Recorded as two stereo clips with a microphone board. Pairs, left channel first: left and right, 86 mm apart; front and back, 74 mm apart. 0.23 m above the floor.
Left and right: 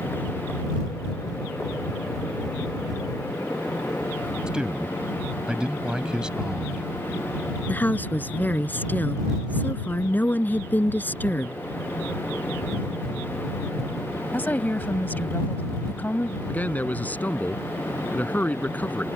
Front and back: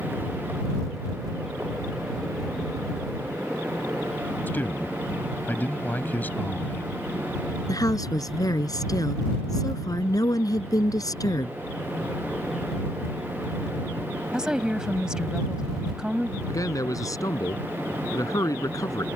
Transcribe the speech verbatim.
Still, I didn't like his eye. The house was very still. So far, no one had been disturbed. As I hear from Mister Doubleton, the comment... Again, there was a stumble and a hurried recovery.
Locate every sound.
4.5 s a man speaking: 20° right
7.7 s a woman speaking: 25° left
14.3 s a woman speaking: 115° left
16.5 s a man speaking: 25° left